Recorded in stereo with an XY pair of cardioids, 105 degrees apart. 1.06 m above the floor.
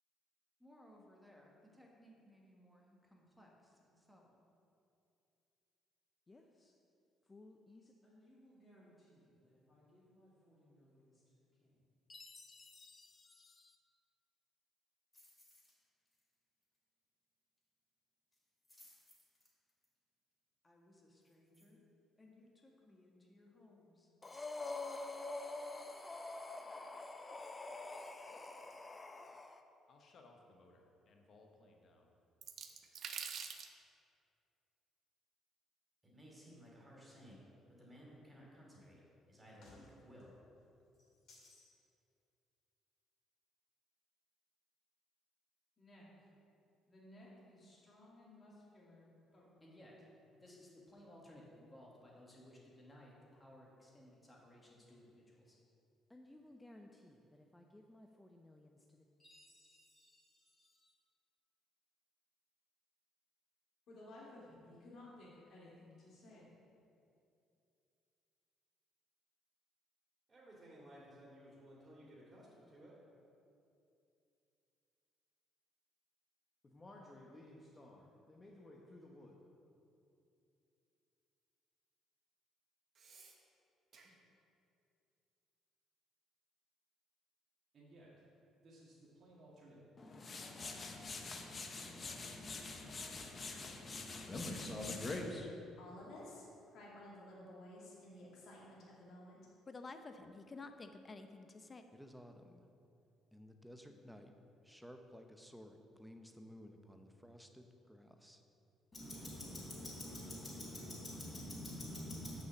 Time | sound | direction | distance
0.6 | a woman speaking | 5° right | 1.4 m
6.3 | a woman speaking | 20° left | 0.5 m
8.0 | a woman speaking | 10° left | 2 m
12.1 | a chime | 25° left | 0.6 m
15.1 | keys jangling | 10° left | 3 m
20.6 | a woman speaking | 15° left | 1.6 m
24.2 | breathing | 20° left | 0.5 m
29.9 | a man speaking | 50° left | 1.2 m
32.4 | a splash | 60° right | 0.6 m
36.0 | a man speaking | 15° right | 2.5 m
39.6 | keys jangling | 55° left | 2.5 m
45.8 | a woman speaking | 30° left | 2.5 m
49.6 | a man speaking | 15° left | 2 m
56.1 | a woman speaking | 5° left | 0.5 m
59.2 | a chime | 5° left | 3 m
63.9 | a woman speaking | 60° left | 2.5 m
70.3 | a man speaking | 30° right | 2.5 m
76.6 | a man speaking | 20° left | 1.0 m
83.0 | breathing | 50° right | 1.1 m
87.7 | a man speaking | 50° right | 1.8 m
90.0 | a whoosh | 35° left | 0.9 m
94.3 | a man speaking | 25° left | 1.1 m
95.8 | a woman speaking | 65° left | 2.5 m
99.7 | a woman speaking | 25° left | 0.6 m
101.9 | a man speaking | 5° right | 0.7 m
108.9 | ticking | 25° left | 3 m